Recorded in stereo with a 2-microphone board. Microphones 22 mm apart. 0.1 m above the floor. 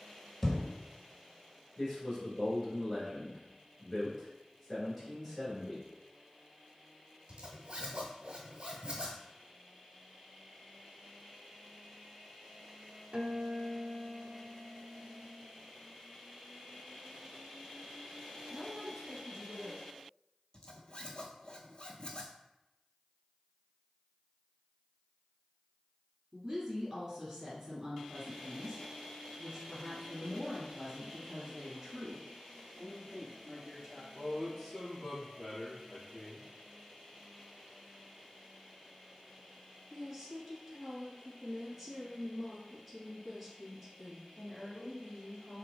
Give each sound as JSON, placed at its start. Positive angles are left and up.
{"t": 0.4, "sound": "a thud", "side_deg": 25, "distance_m": 1.0}
{"t": 1.8, "sound": "a man speaking", "side_deg": 10, "distance_m": 1.7}
{"t": 7.3, "sound": "a zipper", "side_deg": -45, "distance_m": 0.9}
{"t": 13.1, "sound": "a guitar", "side_deg": -50, "distance_m": 0.6}
{"t": 18.5, "sound": "a man speaking", "side_deg": 5, "distance_m": 1.2}
{"t": 20.5, "sound": "a zipper", "side_deg": 45, "distance_m": 0.6}
{"t": 26.3, "sound": "a woman speaking", "side_deg": -20, "distance_m": 1.5}
{"t": 32.8, "sound": "a man speaking", "side_deg": 0, "distance_m": 1.7}
{"t": 34.1, "sound": "a man speaking", "side_deg": 10, "distance_m": 1.9}
{"t": 39.9, "sound": "a woman speaking", "side_deg": 5, "distance_m": 1.8}
{"t": 44.4, "sound": "a woman speaking", "side_deg": -5, "distance_m": 1.4}